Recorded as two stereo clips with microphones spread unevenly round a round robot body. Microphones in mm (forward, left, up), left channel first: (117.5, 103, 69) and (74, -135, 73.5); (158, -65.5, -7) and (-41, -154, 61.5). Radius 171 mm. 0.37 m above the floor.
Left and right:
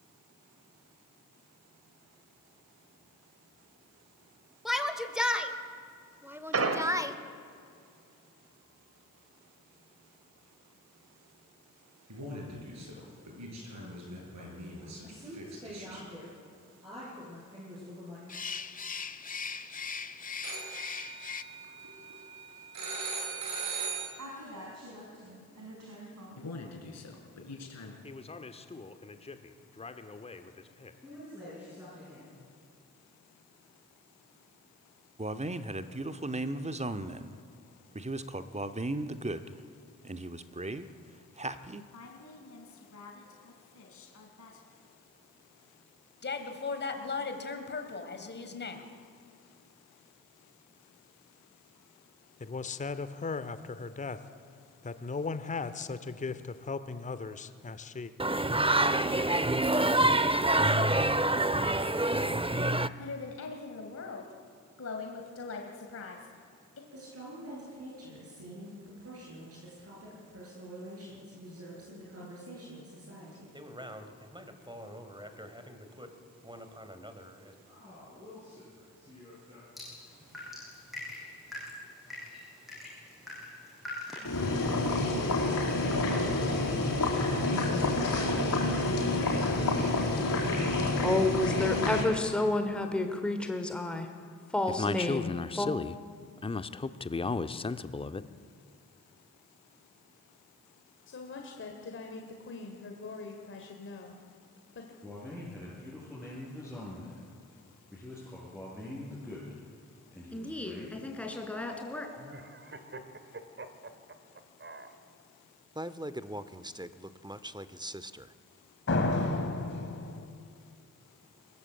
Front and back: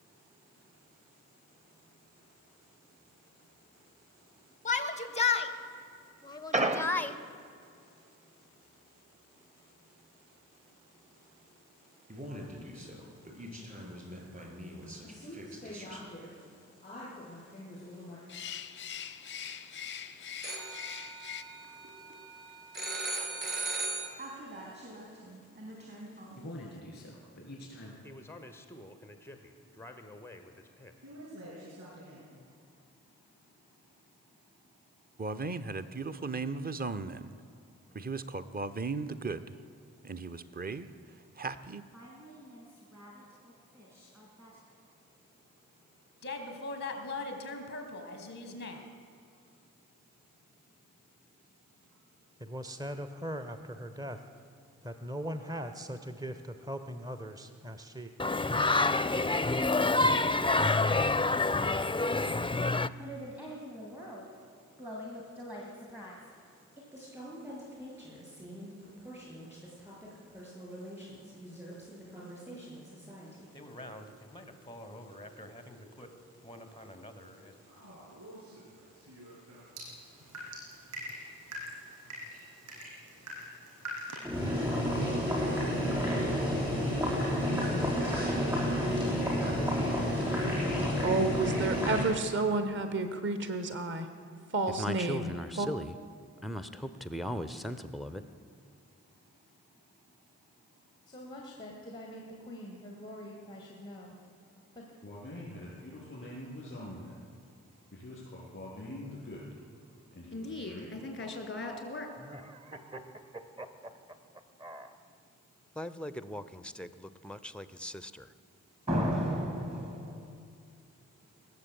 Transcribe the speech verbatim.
Why won't you die? Why won't you die? He wanted to do so, but each time was met by me with such fixed decision. I put my fingers over my neck. After that, she left him and returned home. He wanted to do so, but each time he was on his stool in a jiffy, driving away with his pen. Gauvain had a beautiful name of his own then, for he was called Gauvain the Good, and he was brave, happy. Dead before that blood had turned purple, as it is now. It was said of her after her death that no one had such a gift of helping others as she. More than anything in the world, glowing with delighted surprise. If the strong bent of nature is seen in proportion which this topic of personal relations usurps in the conversation of society. They were round and might have fallen over after having to put one upon another. Oh, was there ever so unhappy a creature as I? False name. If my name. children are Fal silly, I must hope to be always sensible of it. So much that did I make the queen her glory I should know. But Gauvain had a beautiful name of his own, for he was called Gauvain the Good. Indeed, I think I shall go out to work. Five-legged Walking Stick looked much like his sister.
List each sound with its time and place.
4.7 s a shout: 10° right, 2.5 m; by 7.2 s 30° right, 1.5 m
6.5 s an explosion: 90° right, 1.6 m
12.1 s a man speaking: 100° right, 8 m
15.0 s a woman speaking: 35° right, 9.5 m
18.3 s a bird: 25° left, 1.1 m
20.4 s a phone ringing: 115° right, 5 m
24.2 s a woman speaking: 110° right, 4.5 m
26.4 s a man speaking: 75° left, 5.5 m
28.0 s a man speaking: 45° left, 1.4 m
31.0 s a man speaking: 175° left, 7.5 m
35.2 s a man speaking: 120° right, 0.9 m
41.9 s a woman speaking: 120° left, 3.5 m
46.2 s a woman speaking: 40° left, 3 m
52.4 s a man speaking: 115° left, 1.0 m
58.2 s singing: 30° right, 0.7 m
63.0 s a woman speaking: 115° left, 2 m
66.9 s a woman speaking: 75° right, 9 m
73.5 s a man speaking: 30° right, 3 m
77.7 s a man speaking: 170° right, 6.5 m
79.8 s dripping: 170° left, 6 m
84.2 s boiling: 120° left, 4.5 m
91.0 s a woman speaking: 165° left, 1.5 m
94.7 s a man speaking: 65° left, 0.9 m
101.1 s a woman speaking: 75° left, 2 m
105.0 s a man speaking: 15° right, 7.5 m
110.3 s a woman speaking: 5° right, 4.5 m
112.2 s laughter: 80° right, 2 m
115.8 s a man speaking: 35° right, 1.0 m
118.9 s a door slam: 130° left, 1.7 m